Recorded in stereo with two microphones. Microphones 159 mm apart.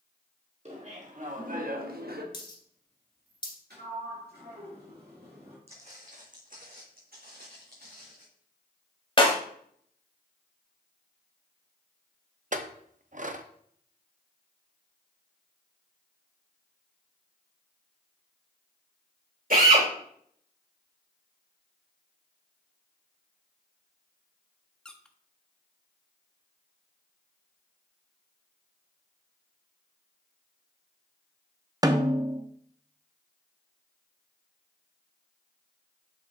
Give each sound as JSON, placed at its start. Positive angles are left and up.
{"t": 0.7, "sound": "laughter", "side_deg": -45, "distance_m": 2.0}
{"t": 2.3, "sound": "a dropped coin", "side_deg": 30, "distance_m": 1.9}
{"t": 3.7, "sound": "a sliding door", "side_deg": -75, "distance_m": 2.0}
{"t": 5.7, "sound": "footsteps", "side_deg": -40, "distance_m": 2.0}
{"t": 9.2, "sound": "breaking glass", "side_deg": 30, "distance_m": 1.2}
{"t": 12.5, "sound": "a clink", "side_deg": -50, "distance_m": 0.6}
{"t": 19.5, "sound": "a drill", "side_deg": -60, "distance_m": 4.0}
{"t": 24.9, "sound": "a squeak", "side_deg": 5, "distance_m": 0.6}
{"t": 31.8, "sound": "a snare drum", "side_deg": -25, "distance_m": 0.5}